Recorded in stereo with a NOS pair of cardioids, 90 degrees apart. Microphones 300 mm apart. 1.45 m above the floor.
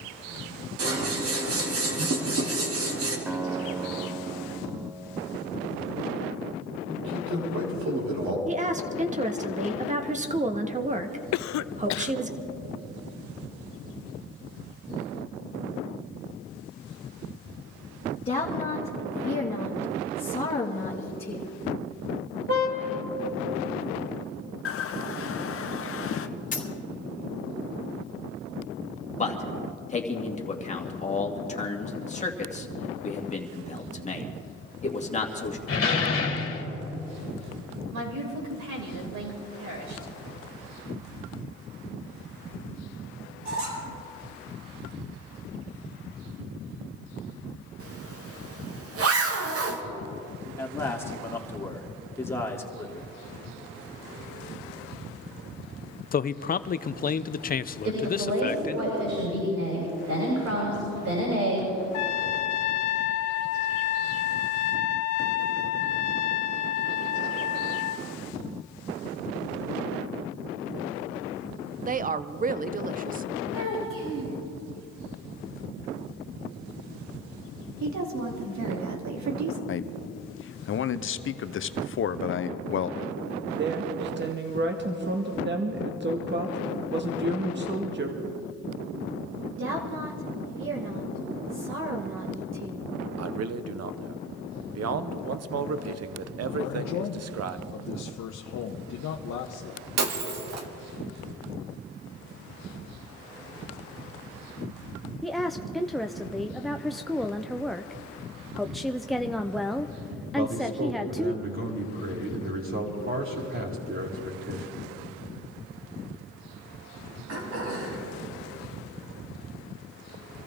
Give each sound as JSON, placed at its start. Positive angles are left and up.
{"t": 0.8, "sound": "scissors", "azimuth_deg": -50, "distance_m": 2.5}
{"t": 3.3, "sound": "a guitar", "azimuth_deg": -5, "distance_m": 0.9}
{"t": 6.9, "sound": "a man speaking", "azimuth_deg": -65, "distance_m": 4.5}
{"t": 8.5, "sound": "a woman speaking", "azimuth_deg": -25, "distance_m": 1.7}
{"t": 11.3, "sound": "a cough", "azimuth_deg": 65, "distance_m": 0.5}
{"t": 18.2, "sound": "a woman speaking", "azimuth_deg": 20, "distance_m": 2.5}
{"t": 22.5, "sound": "a car horn", "azimuth_deg": -50, "distance_m": 4.5}
{"t": 24.6, "sound": "a bird", "azimuth_deg": 45, "distance_m": 1.1}
{"t": 26.5, "sound": "a dropped coin", "azimuth_deg": 30, "distance_m": 3.0}
{"t": 29.2, "sound": "a man speaking", "azimuth_deg": 25, "distance_m": 2.5}
{"t": 35.7, "sound": "a door slam", "azimuth_deg": 45, "distance_m": 2.5}
{"t": 37.9, "sound": "a woman speaking", "azimuth_deg": -70, "distance_m": 6.0}
{"t": 43.5, "sound": "a squeak", "azimuth_deg": -65, "distance_m": 6.5}
{"t": 47.8, "sound": "a zipper", "azimuth_deg": -50, "distance_m": 1.6}
{"t": 50.6, "sound": "a man speaking", "azimuth_deg": 10, "distance_m": 2.5}
{"t": 56.1, "sound": "a man speaking", "azimuth_deg": 30, "distance_m": 0.6}
{"t": 57.8, "sound": "a woman speaking", "azimuth_deg": -65, "distance_m": 7.0}
{"t": 61.9, "sound": "a trumpet", "azimuth_deg": 70, "distance_m": 0.6}
{"t": 71.8, "sound": "a woman speaking", "azimuth_deg": -30, "distance_m": 0.6}
{"t": 73.5, "sound": "a child speaking", "azimuth_deg": -60, "distance_m": 5.5}
{"t": 77.8, "sound": "a woman speaking", "azimuth_deg": -65, "distance_m": 3.0}
{"t": 79.7, "sound": "a man speaking", "azimuth_deg": 45, "distance_m": 0.8}
{"t": 83.6, "sound": "a woman speaking", "azimuth_deg": -35, "distance_m": 1.6}
{"t": 89.6, "sound": "a woman speaking", "azimuth_deg": -40, "distance_m": 1.6}
{"t": 93.2, "sound": "a man speaking", "azimuth_deg": -55, "distance_m": 1.0}
{"t": 96.6, "sound": "a man speaking", "azimuth_deg": 70, "distance_m": 1.0}
{"t": 100.0, "sound": "breaking glass", "azimuth_deg": -60, "distance_m": 1.8}
{"t": 105.2, "sound": "a woman speaking", "azimuth_deg": 0, "distance_m": 0.5}
{"t": 110.3, "sound": "a man speaking", "azimuth_deg": -40, "distance_m": 4.5}
{"t": 117.3, "sound": "throat clearing", "azimuth_deg": -65, "distance_m": 6.5}